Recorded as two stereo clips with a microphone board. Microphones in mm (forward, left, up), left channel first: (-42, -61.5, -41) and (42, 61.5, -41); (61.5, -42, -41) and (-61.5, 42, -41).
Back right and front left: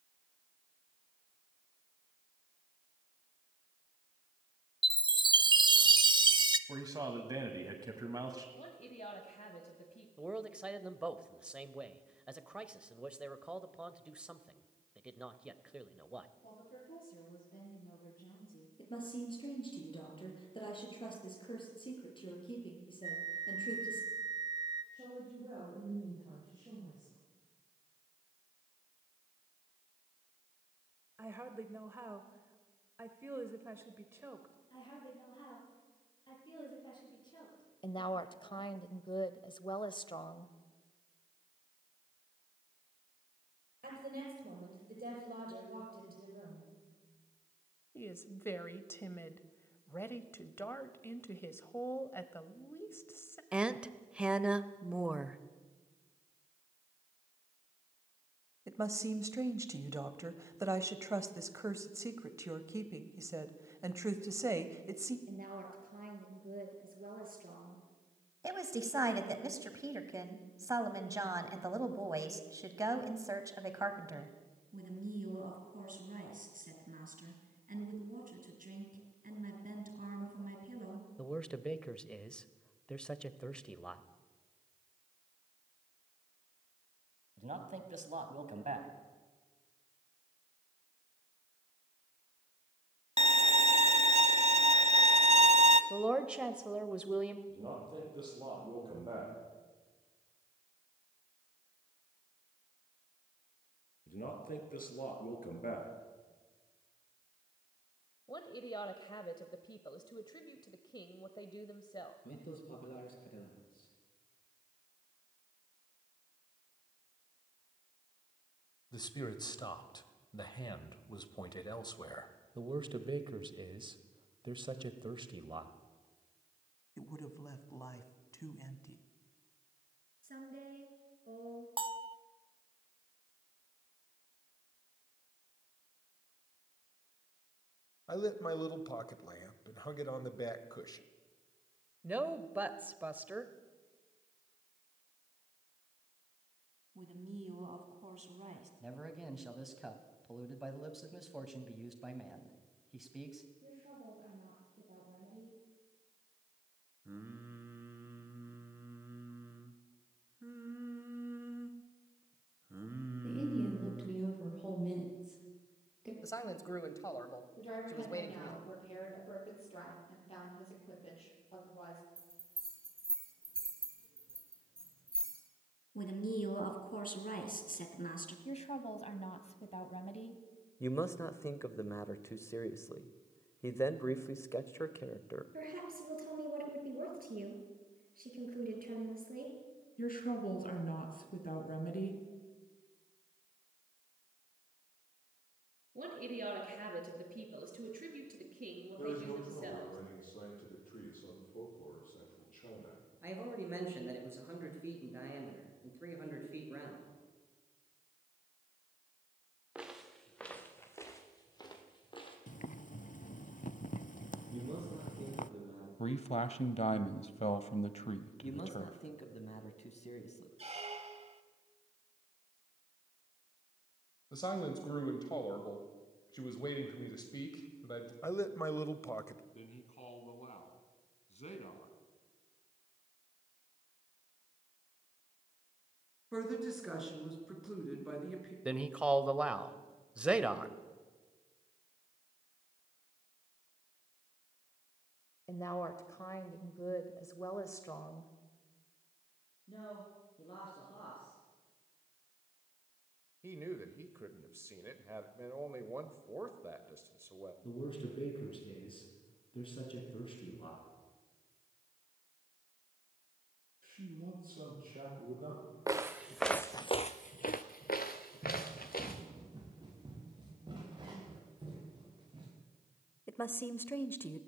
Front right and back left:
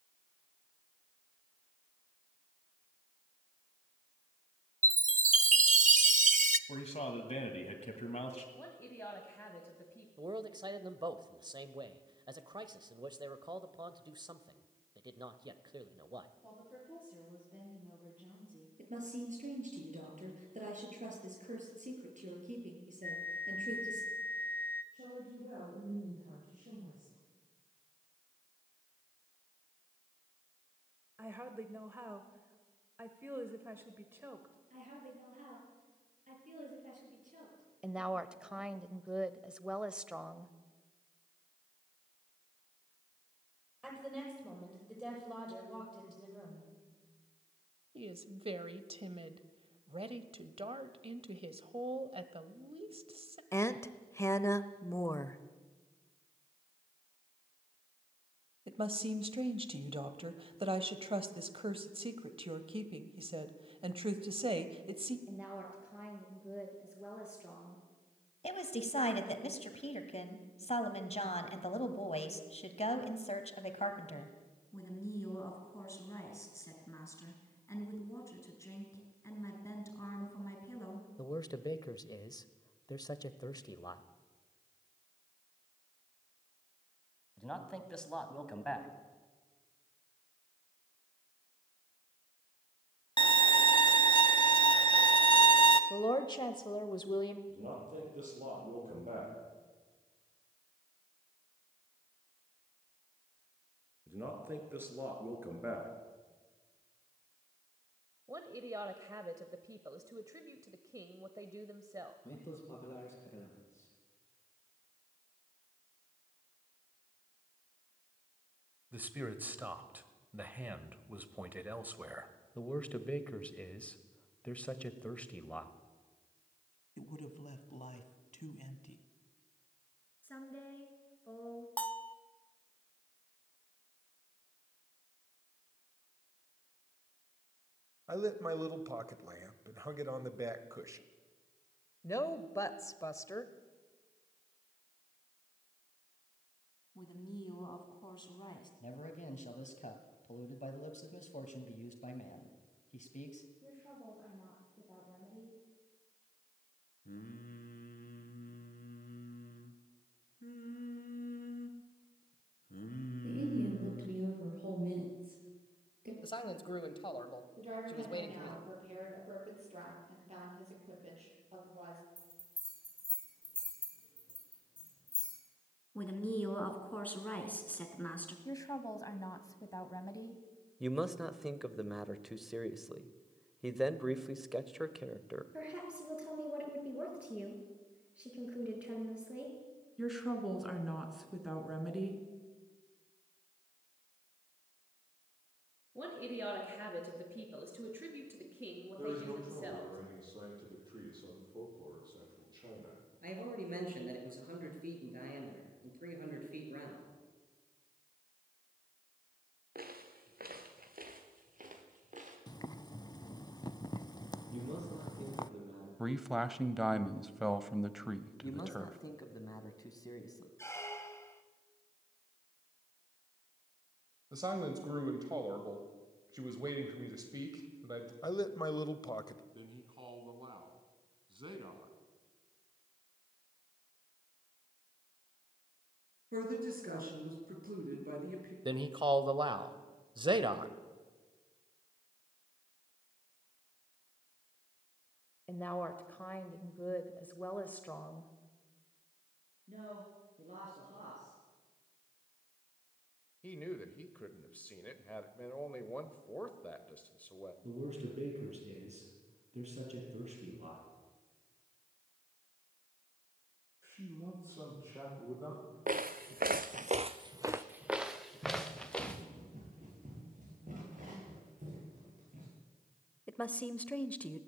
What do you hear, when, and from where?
4.8 s a chime: 115° left, 0.6 m
6.7 s a man speaking: 5° right, 1.8 m
8.6 s a woman speaking: 105° right, 2 m
10.2 s a man speaking: 135° left, 1.1 m
16.4 s a woman speaking: 140° right, 9 m
18.8 s a woman speaking: straight behind, 6 m
23.0 s a flute: 110° right, 2.5 m
24.9 s a woman speaking: 115° left, 7.5 m
31.2 s a woman speaking: 100° left, 1.3 m
34.7 s a woman speaking: 175° left, 8.5 m
37.8 s a woman speaking: 135° right, 1.0 m
43.8 s a woman speaking: 60° left, 10 m
48.0 s a woman speaking: 170° left, 1.2 m
53.5 s a woman speaking: 15° right, 0.8 m
58.7 s a woman speaking: 115° left, 1.3 m
65.3 s a woman speaking: 65° left, 6.5 m
68.4 s a woman speaking: 10° right, 1.9 m
74.7 s a woman speaking: 35° left, 4.5 m
81.2 s a man speaking: 50° right, 0.9 m
87.4 s a man speaking: 50° left, 2.5 m
93.2 s a violin: 20° left, 1.2 m
95.9 s a woman speaking: 25° right, 1.1 m
97.5 s a man speaking: 115° left, 9 m
104.1 s a man speaking: 140° right, 4 m
108.3 s a woman speaking: 160° right, 1.0 m
112.2 s a man speaking: 105° right, 8 m
118.9 s a man speaking: 145° right, 1.3 m
122.5 s a man speaking: 40° left, 1.2 m
127.0 s a man speaking: 60° right, 1.7 m
130.2 s a woman speaking: 45° left, 4 m
131.8 s a bell: 40° left, 0.5 m
138.1 s a man speaking: 165° right, 1.1 m
142.0 s a woman speaking: 5° right, 1.0 m
146.9 s a woman speaking: 20° left, 2.0 m
148.8 s a man speaking: 35° right, 1.8 m
153.6 s a woman speaking: 70° left, 8 m
157.1 s singing: 20° right, 1.9 m
163.2 s a woman speaking: 140° left, 8.5 m
166.2 s a man speaking: 70° right, 1.8 m
167.6 s a woman speaking: 170° right, 9.5 m
172.2 s a bell: 45° left, 6 m
175.9 s a woman speaking: 115° right, 3 m
178.4 s a woman speaking: 95° right, 2 m
180.8 s a man speaking: 130° right, 1.0 m
185.5 s a woman speaking: 65° left, 6.5 m
190.0 s a woman speaking: 125° right, 3.5 m
195.9 s a woman speaking: 70° left, 4.5 m
199.0 s a man speaking: 150° right, 9 m
203.2 s a man speaking: 130° left, 5.5 m
209.8 s footsteps: 135° left, 2.5 m; by 212.4 s straight behind, 4.5 m
212.5 s boiling: 95° right, 0.5 m
214.5 s a man speaking: 105° left, 8.5 m
216.0 s a man speaking: 125° right, 1.2 m
218.4 s a man speaking: 95° right, 2.5 m
220.6 s a squeak: 30° left, 1.3 m
224.3 s a man speaking: 165° right, 1.8 m
228.2 s a man speaking: 70° right, 1.0 m
229.6 s a man speaking: 160° right, 3 m
236.3 s a woman speaking: 140° left, 5.5 m
238.7 s a man speaking: 135° left, 1.0 m
245.5 s a woman speaking: 95° right, 1.1 m
249.7 s a man speaking: straight behind, 5.5 m
253.4 s a man speaking: 25° left, 1.2 m
257.6 s a man speaking: 175° right, 5 m
263.8 s a man speaking: 75° left, 10 m
265.9 s footsteps: 120° left, 1.3 m; by 269.2 s 115° right, 3 m
268.4 s running footsteps: 115° left, 8 m
273.3 s a woman speaking: 90° right, 0.9 m